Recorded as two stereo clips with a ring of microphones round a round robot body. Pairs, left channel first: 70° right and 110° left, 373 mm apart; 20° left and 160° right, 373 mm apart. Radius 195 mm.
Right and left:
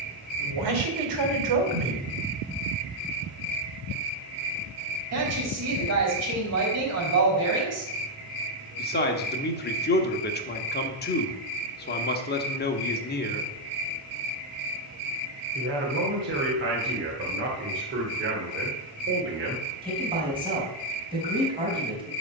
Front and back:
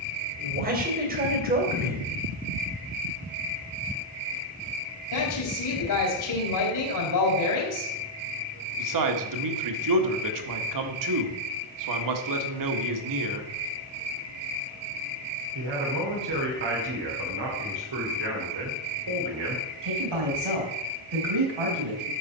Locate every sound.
0.4 s a man speaking: 135° left, 2.5 m
5.1 s a woman speaking: 65° left, 4 m
8.8 s a man speaking: 130° right, 1.5 m
15.6 s a man speaking: 170° left, 2.5 m
19.8 s a man speaking: 170° right, 4 m